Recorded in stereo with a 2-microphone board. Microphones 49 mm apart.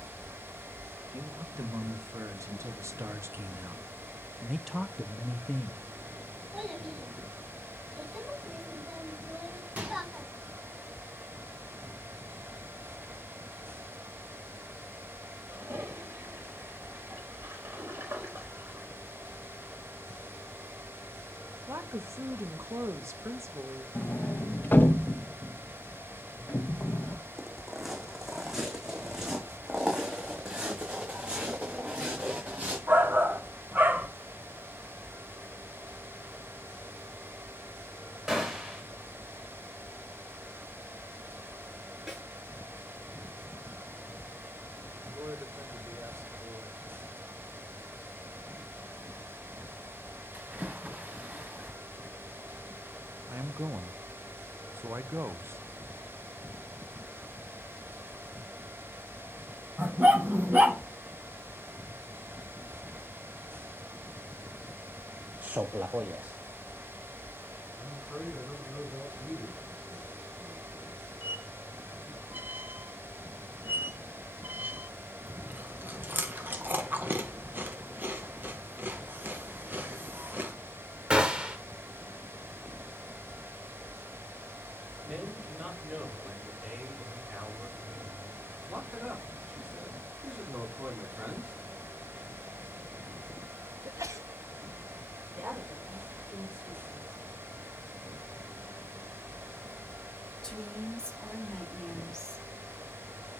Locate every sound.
1.1 s a man speaking: 85° right, 2 m; by 5.8 s 30° left (ahead or behind), 1.2 m
6.5 s a child speaking: 10° right (ahead or behind), 7 m
9.8 s a microwave: 30° right (ahead or behind), 5 m
15.5 s a toilet flushing: 55° right (ahead or behind), 4 m
21.7 s a woman speaking: 70° right (ahead or behind), 1.5 m
23.9 s a sliding door: 40° left (ahead or behind), 1.1 m
27.4 s footsteps: centre (ahead or behind), 4 m; by 32.8 s 20° right (ahead or behind), 6.5 m
32.9 s a shout: 40° right (ahead or behind), 2.5 m
38.3 s a gunshot: 10° right (ahead or behind), 4 m
42.1 s a snare drum: 5° right (ahead or behind), 9 m
45.1 s a man speaking: 70° right (ahead or behind), 2 m
50.3 s a splash: 30° right (ahead or behind), 9 m
53.3 s a man speaking: 55° right (ahead or behind), 0.7 m
59.8 s a dog barking: 35° right (ahead or behind), 8 m
65.4 s a man speaking: 35° right (ahead or behind), 1.0 m
67.8 s a man speaking: 5° left (ahead or behind), 4.5 m
71.2 s a squeak: 45° right (ahead or behind), 1.1 m
75.2 s chewing: 40° right (ahead or behind), 2 m
81.1 s a gunshot: 20° right (ahead or behind), 1.5 m
85.0 s a man speaking: 15° right (ahead or behind), 9 m
88.7 s a man speaking: 25° right (ahead or behind), 4 m
93.8 s a sneeze: 85° right, 1.2 m
95.3 s a woman speaking: 40° right (ahead or behind), 6 m
100.4 s a woman speaking: 15° left (ahead or behind), 3 m